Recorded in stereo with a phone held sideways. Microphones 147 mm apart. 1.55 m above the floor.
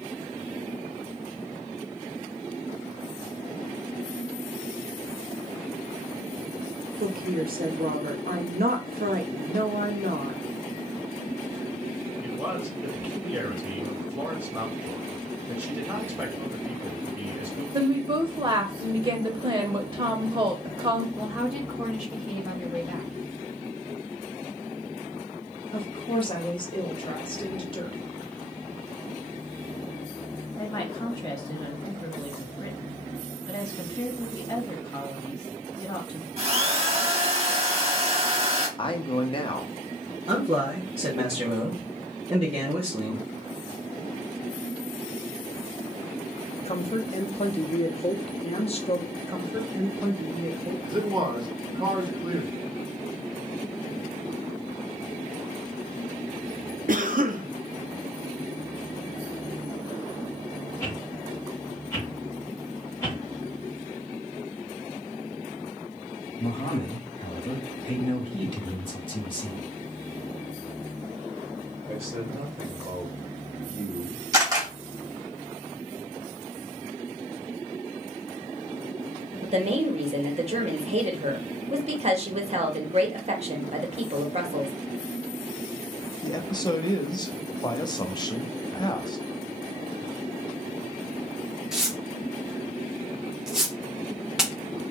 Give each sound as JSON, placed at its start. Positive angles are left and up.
{"t": 7.0, "sound": "a woman speaking", "side_deg": -85, "distance_m": 0.7}
{"t": 12.2, "sound": "a man speaking", "side_deg": -15, "distance_m": 1.5}
{"t": 17.7, "sound": "a woman speaking", "side_deg": -35, "distance_m": 0.7}
{"t": 21.2, "sound": "a woman speaking", "side_deg": -10, "distance_m": 0.8}
{"t": 25.7, "sound": "a woman speaking", "side_deg": 35, "distance_m": 1.1}
{"t": 30.6, "sound": "a woman speaking", "side_deg": 25, "distance_m": 1.7}
{"t": 36.4, "sound": "a drill", "side_deg": -40, "distance_m": 1.2}
{"t": 38.8, "sound": "a man speaking", "side_deg": 35, "distance_m": 0.6}
{"t": 40.3, "sound": "a man speaking", "side_deg": -40, "distance_m": 1.0}
{"t": 46.5, "sound": "a woman speaking", "side_deg": 45, "distance_m": 0.6}
{"t": 49.1, "sound": "a woman speaking", "side_deg": -15, "distance_m": 0.8}
{"t": 50.8, "sound": "a man speaking", "side_deg": -30, "distance_m": 1.0}
{"t": 56.9, "sound": "a cough", "side_deg": -65, "distance_m": 0.6}
{"t": 60.8, "sound": "a whoosh", "side_deg": 20, "distance_m": 2.0}
{"t": 66.4, "sound": "a man speaking", "side_deg": 35, "distance_m": 1.3}
{"t": 71.9, "sound": "a man speaking", "side_deg": -40, "distance_m": 0.7}
{"t": 74.3, "sound": "a camera shutter", "side_deg": -25, "distance_m": 1.2}
{"t": 79.4, "sound": "a woman speaking", "side_deg": -45, "distance_m": 0.9}
{"t": 86.2, "sound": "a man speaking", "side_deg": 30, "distance_m": 0.6}
{"t": 91.7, "sound": "tearing paper", "side_deg": -5, "distance_m": 0.9}